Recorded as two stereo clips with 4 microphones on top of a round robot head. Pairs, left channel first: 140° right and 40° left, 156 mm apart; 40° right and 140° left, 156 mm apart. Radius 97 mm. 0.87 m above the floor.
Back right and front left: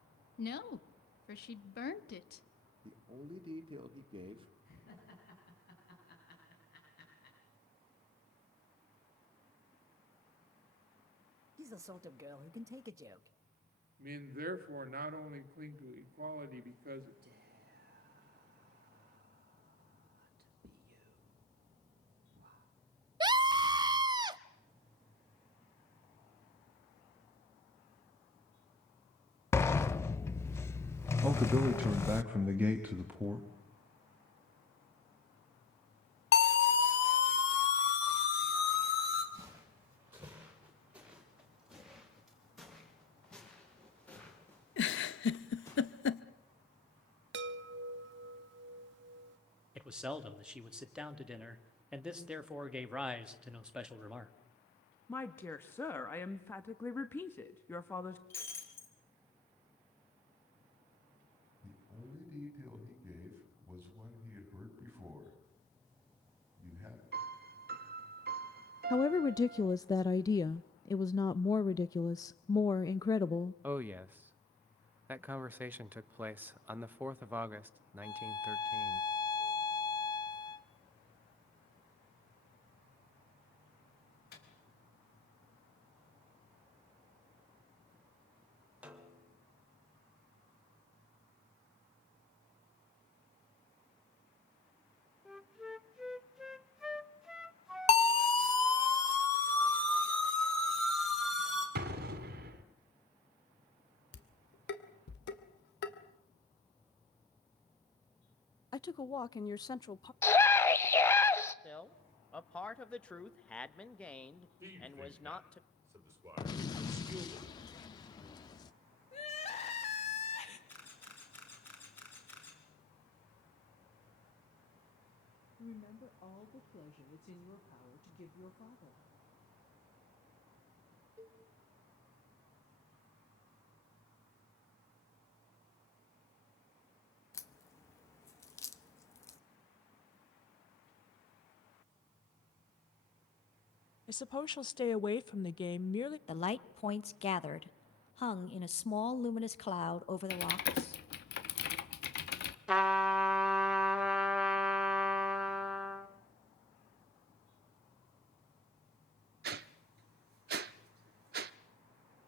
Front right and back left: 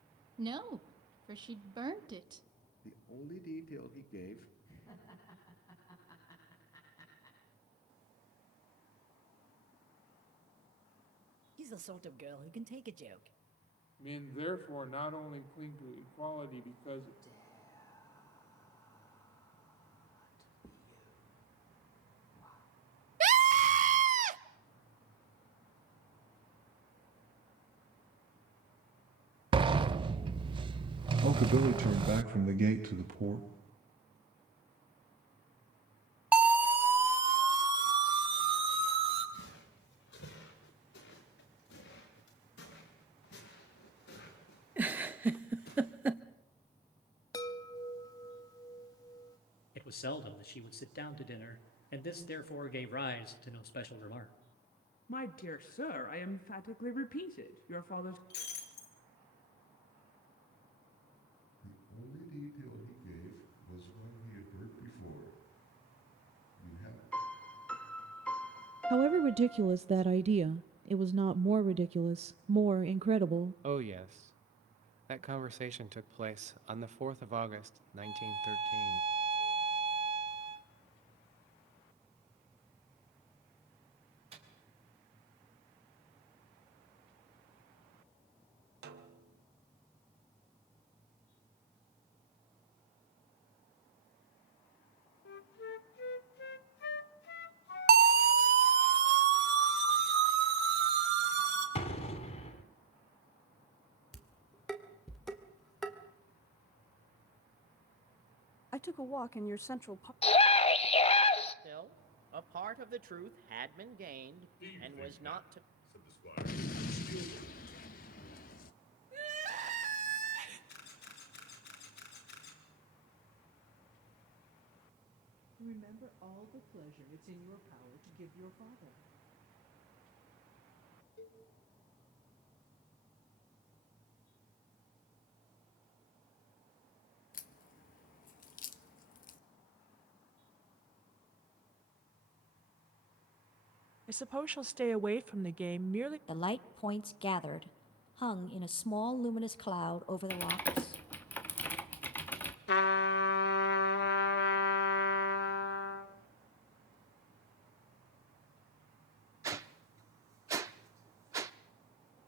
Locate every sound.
0.4 s a woman speaking: 160° right, 1.3 m
2.8 s a man speaking: 15° right, 2.5 m
4.7 s laughter: 110° right, 6.5 m
11.6 s a man speaking: 110° left, 1.4 m
14.0 s a man speaking: 15° left, 1.9 m
17.2 s whispering: 25° left, 1.6 m
23.2 s a scream: 105° left, 0.7 m
29.5 s a sliding door: 160° left, 0.6 m
31.2 s a man speaking: 120° left, 1.9 m
36.3 s a siren: 135° right, 2 m; by 39.2 s 165° right, 3 m
39.3 s footsteps: 35° right, 6 m; by 45.8 s 65° right, 6.5 m
44.8 s a giggle: 140° right, 0.6 m
47.3 s a chime: 30° left, 0.6 m
49.8 s a man speaking: 45° right, 2 m
55.1 s a woman speaking: 65° right, 1.5 m
58.3 s breaking glass: 65° right, 3.5 m
61.6 s a man speaking: 35° right, 7 m
67.1 s a piano: 40° left, 1.3 m
68.9 s a woman speaking: 160° left, 0.5 m
73.6 s a man speaking: 115° left, 0.9 m
78.0 s a violin: 175° left, 0.5 m
84.3 s a microwave: 165° right, 4.5 m
88.8 s a snare drum: 120° left, 2 m
95.2 s a flute: 45° right, 0.8 m
97.9 s a siren: 170° left, 2.5 m; by 101.7 s 130° left, 5 m
101.8 s an explosion: 10° left, 2 m
104.1 s dishes clattering: 130° right, 2.5 m
108.7 s a woman speaking: 100° right, 0.7 m
110.2 s a scream: 70° right, 1.0 m
111.6 s a man speaking: 140° left, 1.3 m
114.6 s a man speaking: 35° right, 5 m
116.4 s an explosion: 75° right, 0.5 m
119.1 s crying: 175° left, 2 m
120.7 s a camera shutter: 60° right, 5 m
125.6 s a woman speaking: 170° left, 1.9 m
131.2 s a cowbell: 35° right, 2.5 m
137.3 s a crack: 70° right, 1.0 m
144.1 s a woman speaking: 150° right, 0.5 m
146.3 s a woman speaking: 95° right, 0.8 m
150.3 s typing on a keyboard: 120° right, 1.1 m
152.7 s a trumpet: 45° right, 1.7 m
159.4 s a whoosh: 70° left, 0.6 m